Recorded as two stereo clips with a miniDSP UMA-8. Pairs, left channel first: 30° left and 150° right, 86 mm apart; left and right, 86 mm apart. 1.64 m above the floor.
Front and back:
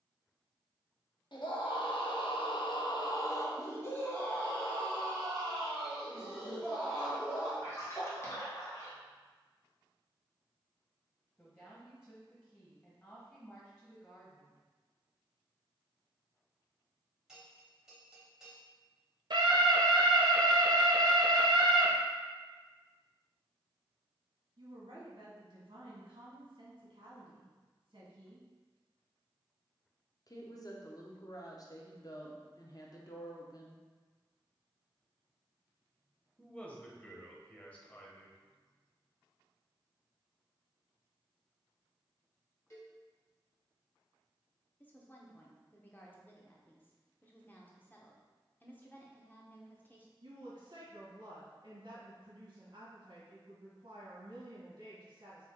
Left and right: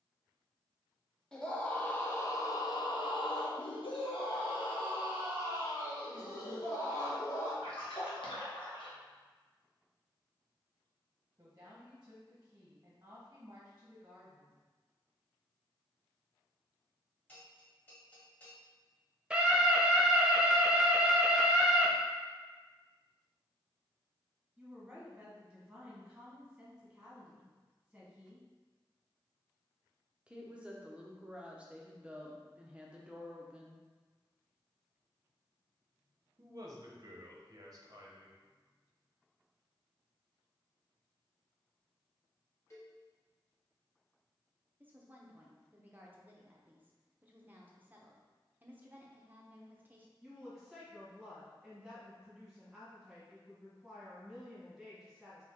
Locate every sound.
1.3 s a scream: 10° left, 1.0 m; by 7.5 s 125° left, 2.5 m
7.6 s a splash: 90° left, 1.2 m
11.4 s a woman speaking: 40° right, 1.0 m
17.3 s a bell: 135° left, 1.6 m
19.3 s a scream: 170° right, 0.9 m
24.6 s a woman speaking: 175° right, 1.5 m
30.3 s a woman speaking: 15° right, 0.7 m
36.4 s a man speaking: 45° right, 0.8 m
42.7 s a cowbell: 60° left, 1.2 m
44.8 s a woman speaking: 30° right, 0.7 m
50.2 s a woman speaking: straight behind, 1.7 m